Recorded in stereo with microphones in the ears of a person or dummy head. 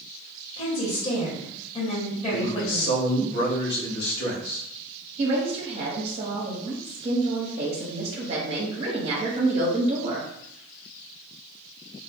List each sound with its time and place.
0.6 s a woman speaking: 35° left (ahead or behind), 1.2 m
2.3 s a man speaking: 65° left (ahead or behind), 1.1 m
5.2 s a woman speaking: 35° right (ahead or behind), 0.8 m